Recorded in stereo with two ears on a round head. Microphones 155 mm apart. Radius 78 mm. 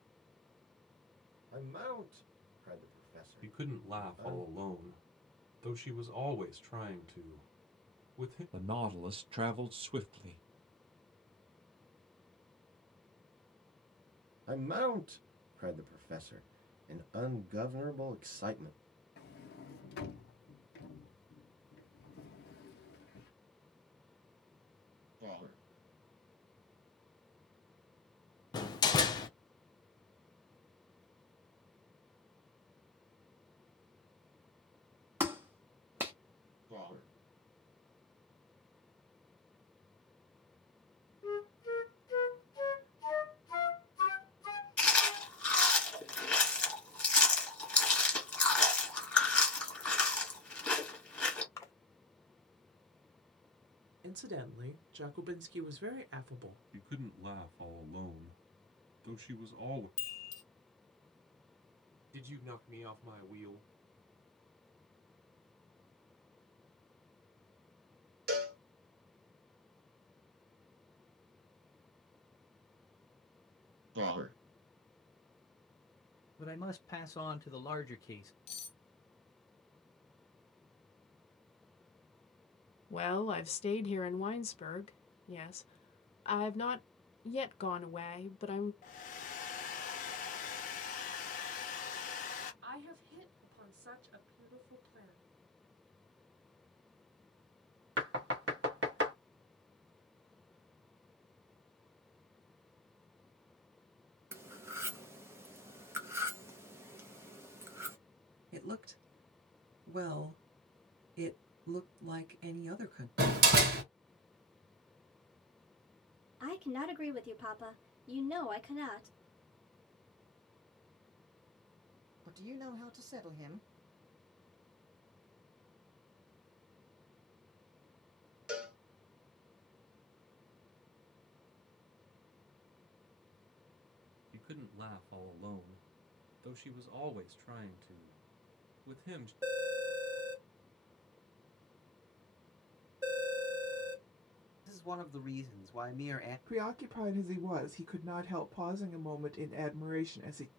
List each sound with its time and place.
1.5 s a man speaking: 55° right (ahead or behind), 1.0 m
3.4 s a man speaking: 25° right (ahead or behind), 1.0 m
8.5 s a man speaking: 35° right (ahead or behind), 0.6 m
14.5 s a man speaking: 55° right (ahead or behind), 0.6 m
19.2 s a sliding door: 65° left (ahead or behind), 0.6 m
25.2 s a man speaking: 55° right (ahead or behind), 0.6 m
28.5 s a door slam: 25° left (ahead or behind), 0.5 m
35.2 s a clap: 10° right (ahead or behind), 0.8 m
36.7 s a man speaking: 20° right (ahead or behind), 1.1 m
41.2 s a flute: 25° left (ahead or behind), 0.5 m
44.8 s chewing: 10° left (ahead or behind), 1.4 m
51.6 s a splash: 20° left (ahead or behind), 0.6 m
54.0 s a woman speaking: 80° right, 1.0 m
56.7 s a man speaking: 75° right (ahead or behind), 1.4 m
60.0 s a chime: 25° left (ahead or behind), 0.8 m
62.1 s a man speaking: 15° right (ahead or behind), 1.0 m
68.3 s a cowbell: 65° right (ahead or behind), 1.1 m
74.0 s a man speaking: 85° right, 0.7 m
76.4 s a man speaking: 20° left (ahead or behind), 0.5 m
78.5 s cutlery clinking: 35° left (ahead or behind), 0.8 m
82.9 s a woman speaking: 40° left (ahead or behind), 0.7 m
88.8 s a hair dryer: 50° left (ahead or behind), 0.6 m
92.6 s a woman speaking: 80° right, 1.3 m
98.0 s knocking: 75° right (ahead or behind), 1.1 m
104.3 s cutlery clinking: 15° right (ahead or behind), 0.6 m
108.5 s a woman speaking: 65° right (ahead or behind), 1.2 m
113.2 s a door slam: 65° right (ahead or behind), 1.1 m
116.4 s a woman speaking: 5° right (ahead or behind), 0.9 m
122.2 s a man speaking: 20° right (ahead or behind), 0.6 m
128.5 s a cowbell: 5° right (ahead or behind), 0.8 m
134.3 s a man speaking: 65° right (ahead or behind), 0.7 m
139.4 s a phone ringing: 15° right (ahead or behind), 1.0 m
144.7 s a man speaking: 20° left (ahead or behind), 1.0 m
146.5 s a woman speaking: 20° right (ahead or behind), 0.6 m